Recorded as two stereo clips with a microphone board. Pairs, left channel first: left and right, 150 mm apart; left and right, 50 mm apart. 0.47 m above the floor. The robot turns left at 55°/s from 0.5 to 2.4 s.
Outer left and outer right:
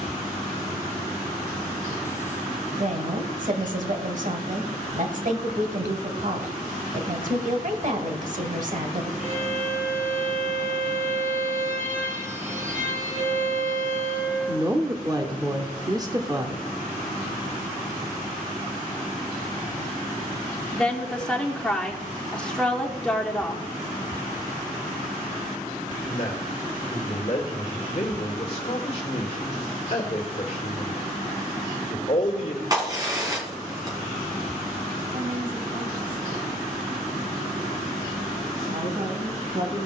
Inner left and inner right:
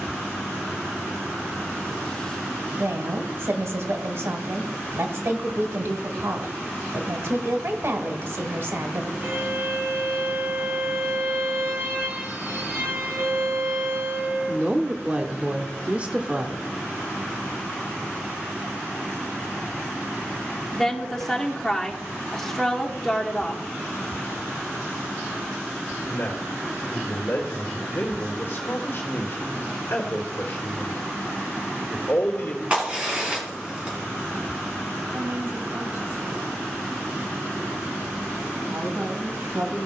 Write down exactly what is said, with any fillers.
"Well," said Missus Whitmore softly, "let's think what we can do for Polly. It makes me feel very badly to see her sad, don't you?" "No," replied the boy, mystified. Then, with a sudden cry, Estrella darted off. Now, in the imagination came in a Scottish nation had no question mark. In all the That means it's Trouble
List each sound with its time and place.
2.8 s a woman speaking: 55° right (ahead or behind), 1.5 m
9.2 s a violin: 55° right (ahead or behind), 2.5 m
14.5 s a woman speaking: 25° right (ahead or behind), 0.9 m
20.7 s a woman speaking: 5° left (ahead or behind), 1.3 m
26.0 s a man speaking: 40° left (ahead or behind), 1.3 m
32.7 s a crack: 25° right (ahead or behind), 3 m
35.1 s a woman speaking: 65° right (ahead or behind), 3.5 m
38.7 s a woman speaking: 65° right (ahead or behind), 2.5 m